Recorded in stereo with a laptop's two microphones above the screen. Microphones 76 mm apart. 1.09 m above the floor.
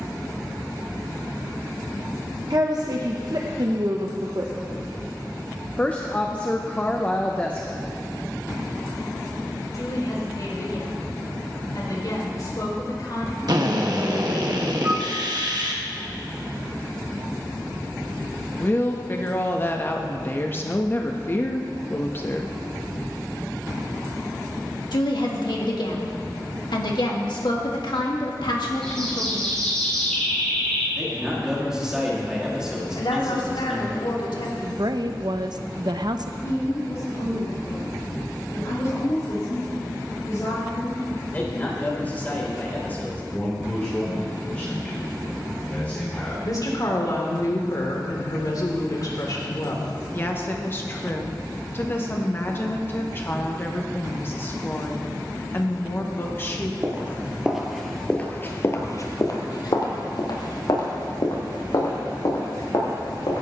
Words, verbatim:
Have Sadie flip pinwheel with the whip. First Officer Carlisle Dessler. Julie hesitated again, and again spoke with a confidence. We'll figure all that out in a day or so, never fear, Will observed. Julie hesitated again, and again spoke with a kind of passionate composure. They cannot govern society by episodes. And that's not the matter before the detective Bray was the house. He was moved. And I was almost listening. His eye. They cannot govern society by episodes. One push one push. Mister Carlisle knew her and her resolute expression well. Yes, it was true. To this imaginative child, everything was a story, and the more books she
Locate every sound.
2.5 s a woman speaking: 60° right (ahead or behind), 0.7 m
5.8 s a woman speaking: 20° left (ahead or behind), 0.5 m
9.7 s a woman speaking: 55° left (ahead or behind), 4 m
13.5 s a drill: 65° right (ahead or behind), 1.5 m
14.8 s a flute: 30° right (ahead or behind), 0.6 m
18.6 s a woman speaking: 30° left (ahead or behind), 0.9 m
24.9 s a woman speaking: 80° left, 1.8 m
28.8 s a bird: 10° left (ahead or behind), 3.5 m
30.9 s a man speaking: 10° right (ahead or behind), 2 m
33.0 s a woman speaking: 85° left, 2 m
34.6 s a woman speaking: 65° right (ahead or behind), 0.8 m
36.4 s a woman speaking: 45° left (ahead or behind), 4 m
41.3 s a man speaking: 25° left (ahead or behind), 3.5 m
43.3 s a man speaking: 20° left (ahead or behind), 3.5 m
46.5 s a woman speaking: 50° left (ahead or behind), 3 m
50.1 s a woman speaking: 30° left (ahead or behind), 1.2 m
56.8 s footsteps: 30° right (ahead or behind), 1.6 m; by 63.4 s 70° left (ahead or behind), 5 m